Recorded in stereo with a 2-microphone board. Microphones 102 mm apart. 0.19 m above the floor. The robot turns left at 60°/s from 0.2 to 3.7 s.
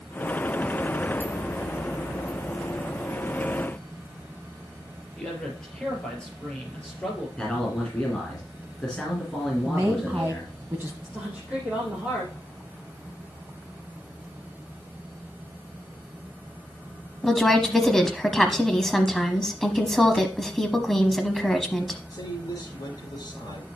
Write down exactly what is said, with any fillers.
You uttered a terrified scream and struggled. And all at once realized the sound of falling water was in the air. We just started cricket on the harp. Little George visited her captivity sometimes and consoled it with feeble gleams of encouragement.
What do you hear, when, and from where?
5.2 s a man speaking: 10° left (ahead or behind), 4.5 m
7.4 s a man speaking: 10° left (ahead or behind), 2.5 m
9.7 s a woman speaking: 25° right (ahead or behind), 1.1 m
11.0 s a woman speaking: 10° right (ahead or behind), 5.5 m
17.2 s a woman speaking: 5° left (ahead or behind), 1.0 m
22.1 s a man speaking: 45° left (ahead or behind), 4 m